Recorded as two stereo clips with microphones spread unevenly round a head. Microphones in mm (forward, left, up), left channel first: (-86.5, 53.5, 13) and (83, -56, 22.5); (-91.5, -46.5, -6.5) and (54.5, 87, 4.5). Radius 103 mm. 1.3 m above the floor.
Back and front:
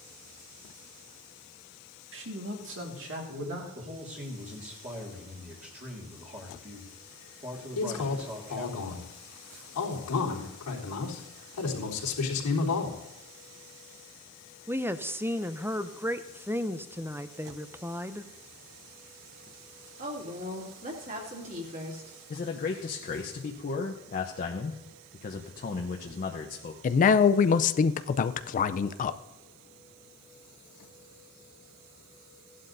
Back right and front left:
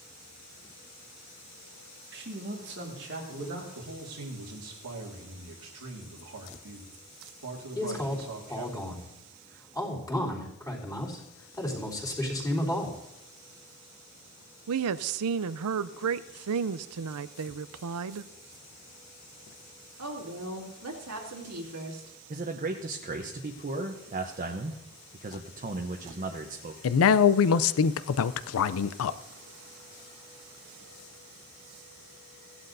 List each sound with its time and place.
2.1 s a man speaking: 5° right, 1.4 m; by 3.6 s straight ahead, 3 m
3.8 s a man speaking: 25° left, 2.0 m
7.8 s a man speaking: 150° left, 3.5 m
14.7 s a woman speaking: 50° left, 0.5 m
20.0 s a woman speaking: 20° left, 2.5 m
22.3 s a man speaking: 95° left, 0.8 m
26.8 s a man speaking: 155° right, 0.5 m